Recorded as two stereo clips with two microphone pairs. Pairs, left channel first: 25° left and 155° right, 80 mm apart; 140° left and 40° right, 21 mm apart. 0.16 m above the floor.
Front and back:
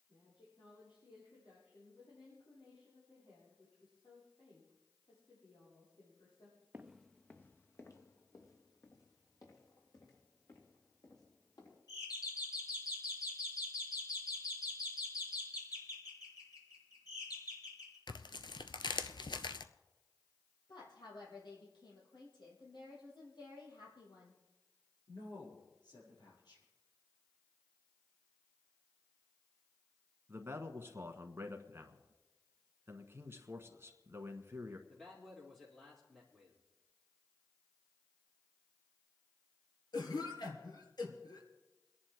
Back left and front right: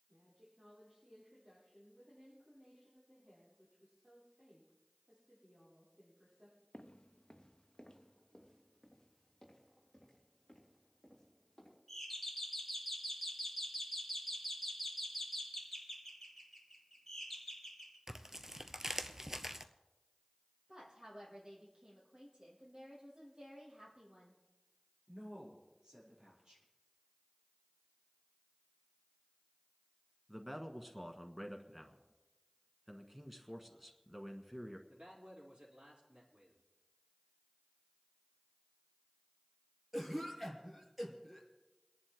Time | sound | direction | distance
0.1 | a woman speaking | 5° left | 8.5 m
6.7 | footsteps | 130° left | 0.8 m
11.9 | a doorbell | 50° left | 3 m
18.1 | tearing paper | 25° left | 0.7 m
20.7 | a woman speaking | 10° left | 5 m
25.1 | a woman speaking | 10° left | 5.5 m
30.3 | a man speaking | 115° right | 1.4 m
34.9 | a man speaking | 55° right | 4.5 m
39.9 | a cough | 40° left | 3 m